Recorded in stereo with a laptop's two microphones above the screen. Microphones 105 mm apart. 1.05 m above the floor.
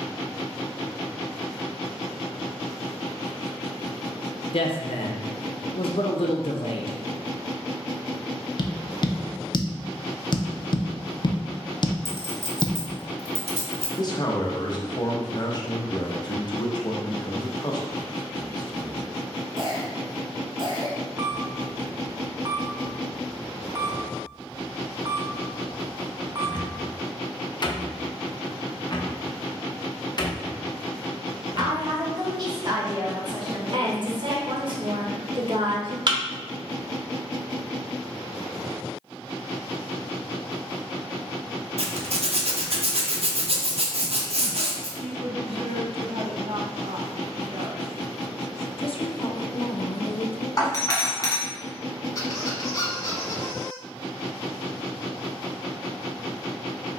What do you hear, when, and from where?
4.5 s a woman speaking: 60° left (ahead or behind), 0.7 m
8.6 s tapping: 45° left (ahead or behind), 0.5 m
12.1 s a clink: 85° right, 1.7 m
14.0 s a man speaking: 40° left (ahead or behind), 0.9 m
19.6 s a cough: 45° right (ahead or behind), 1.4 m
21.2 s a camera shutter: 40° right (ahead or behind), 1.0 m
26.4 s a cupboard door: 45° left (ahead or behind), 0.7 m
31.6 s a woman speaking: 40° right (ahead or behind), 1.2 m
33.7 s a woman speaking: 50° right (ahead or behind), 1.2 m
36.1 s a thud: 45° right (ahead or behind), 0.9 m
41.8 s a zipper: 70° right (ahead or behind), 0.7 m
45.0 s a woman speaking: 65° right (ahead or behind), 0.7 m
48.8 s a woman speaking: 60° left (ahead or behind), 0.7 m
50.6 s a doorbell: 35° left (ahead or behind), 1.1 m
52.1 s a squeak: 30° left (ahead or behind), 1.0 m